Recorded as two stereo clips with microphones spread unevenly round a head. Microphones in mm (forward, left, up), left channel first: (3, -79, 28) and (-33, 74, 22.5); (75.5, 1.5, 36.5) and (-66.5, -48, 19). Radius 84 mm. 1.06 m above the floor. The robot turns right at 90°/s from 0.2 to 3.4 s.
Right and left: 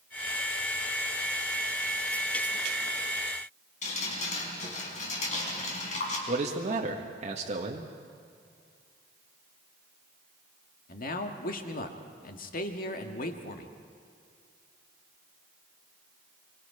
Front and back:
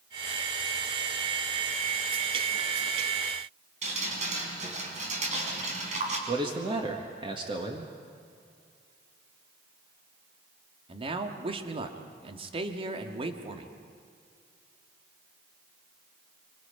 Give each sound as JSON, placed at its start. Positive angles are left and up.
{"t": 3.8, "sound": "dripping", "azimuth_deg": -120, "distance_m": 4.5}
{"t": 6.3, "sound": "a man speaking", "azimuth_deg": 145, "distance_m": 1.6}
{"t": 10.9, "sound": "a man speaking", "azimuth_deg": -110, "distance_m": 1.8}